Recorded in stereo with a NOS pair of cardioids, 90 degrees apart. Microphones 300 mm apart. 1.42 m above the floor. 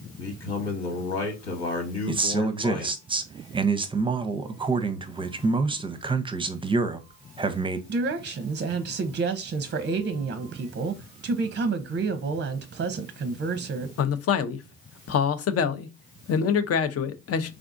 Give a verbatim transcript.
We come in the right of our newborn It still exists, life. And is the model according to which most of the countries of Europe have made directions and suggestions for aiding young people to become agreeable and pleasant converser. On the flyleaf, Paul Savelli, an undergraduate at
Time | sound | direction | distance
0.2 | a man speaking | 60° left | 1.3 m
2.1 | a man speaking | 15° right | 0.6 m
7.9 | a woman speaking | 40° right | 0.5 m
14.0 | a man speaking | 50° left | 0.6 m